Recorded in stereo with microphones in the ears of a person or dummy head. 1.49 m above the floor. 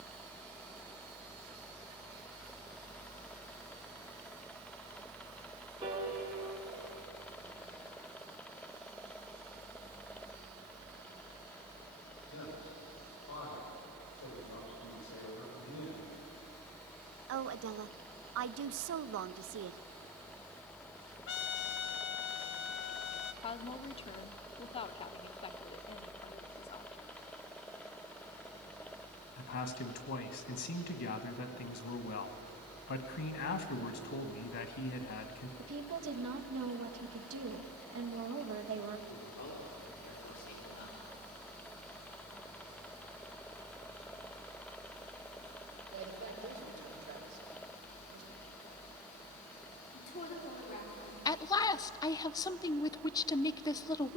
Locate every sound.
5.8 s a piano: 25° right (ahead or behind), 4 m
12.3 s a man speaking: 70° left (ahead or behind), 8 m
17.3 s a woman speaking: 70° right (ahead or behind), 0.6 m
21.3 s a trumpet: 60° left (ahead or behind), 0.7 m
23.4 s a woman speaking: 30° left (ahead or behind), 0.7 m
29.4 s a man speaking: 65° left (ahead or behind), 1.5 m
35.6 s a woman speaking: 80° right, 1.7 m
39.1 s a man speaking: 70° left (ahead or behind), 4 m
45.9 s a man speaking: 65° right (ahead or behind), 3.5 m
49.9 s a woman speaking: 40° left (ahead or behind), 4.5 m
51.2 s a man speaking: 20° left (ahead or behind), 0.6 m